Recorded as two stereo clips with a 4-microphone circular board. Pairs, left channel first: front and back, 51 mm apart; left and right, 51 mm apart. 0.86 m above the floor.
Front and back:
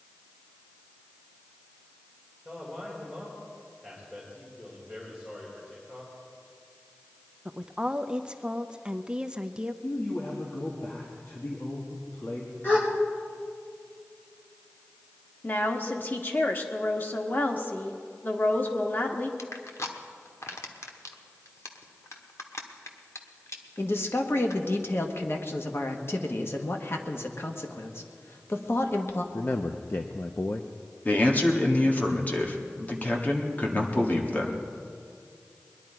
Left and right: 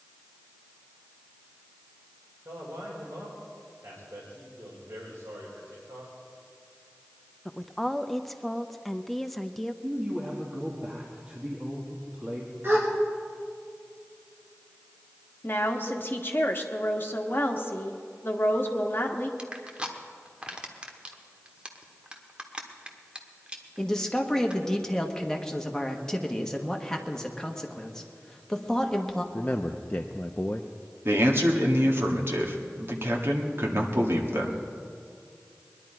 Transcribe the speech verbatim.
But with all its faults and Thea's idea, Do you ever go back to the old playground? Now, since he cherished the rose so well, see, the rose will not leak. In discovery of the detailed connections of our activities and what happens in consequence, the thought implies. Remember, Dick, my boy. They answered in the affirmative, but the captain could not believe them.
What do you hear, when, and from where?
2.5 s a man speaking: 70° right, 3 m
7.5 s a woman speaking: 170° left, 0.5 m
9.8 s a man speaking: 30° right, 1.7 m
12.6 s a gasp: 50° right, 2.5 m
15.4 s a woman speaking: 45° left, 1.3 m
19.4 s crushing: 20° right, 1.2 m
23.8 s a man speaking: 15° left, 1.2 m
29.3 s a man speaking: 30° left, 0.5 m
31.1 s a man speaking: 55° right, 1.7 m